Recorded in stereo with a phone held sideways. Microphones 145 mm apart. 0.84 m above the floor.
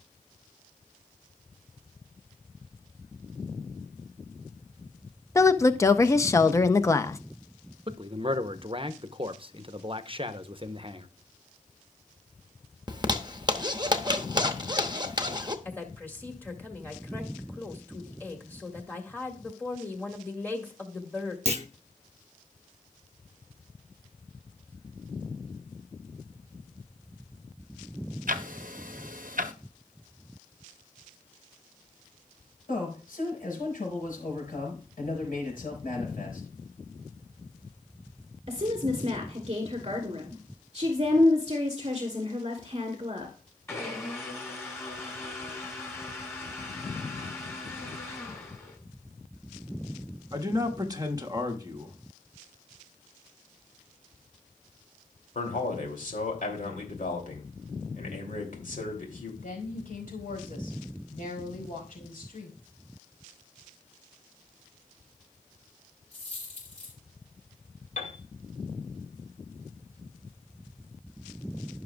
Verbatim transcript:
Philip looked over his shoulder in the glass. Quickly, the murderer dragged the corpse into the black shadows within the hangar. As I perceived her coming, I crept close to the egg so that I had before me one of the legs of the bird. So, soon as one trouble was overcome, another made itself manifest. As soon as Miss Mapp had gained her garden room, she examined the mysterious treasures in her left-hand glove. I do not pretend to argue. Fern Holiday was so evidently developing, and Amory had considered that he... Then he came towards us, narrowly watching the street.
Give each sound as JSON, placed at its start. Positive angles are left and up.
{"t": 5.3, "sound": "a woman speaking", "side_deg": 20, "distance_m": 0.6}
{"t": 7.9, "sound": "a man speaking", "side_deg": -40, "distance_m": 0.7}
{"t": 12.9, "sound": "a zipper", "side_deg": -30, "distance_m": 0.9}
{"t": 15.7, "sound": "a woman speaking", "side_deg": 15, "distance_m": 1.9}
{"t": 21.4, "sound": "a clunk", "side_deg": -50, "distance_m": 0.8}
{"t": 28.3, "sound": "ticking", "side_deg": -70, "distance_m": 0.8}
{"t": 32.7, "sound": "a man speaking", "side_deg": 75, "distance_m": 5.0}
{"t": 38.5, "sound": "a woman speaking", "side_deg": -40, "distance_m": 2.0}
{"t": 43.7, "sound": "a blender", "side_deg": 20, "distance_m": 3.5}
{"t": 50.3, "sound": "a man speaking", "side_deg": -25, "distance_m": 1.4}
{"t": 55.4, "sound": "a man speaking", "side_deg": 65, "distance_m": 3.0}
{"t": 59.4, "sound": "a woman speaking", "side_deg": 70, "distance_m": 4.5}
{"t": 66.1, "sound": "a dropped coin", "side_deg": 50, "distance_m": 4.5}
{"t": 68.0, "sound": "a piano", "side_deg": 60, "distance_m": 2.5}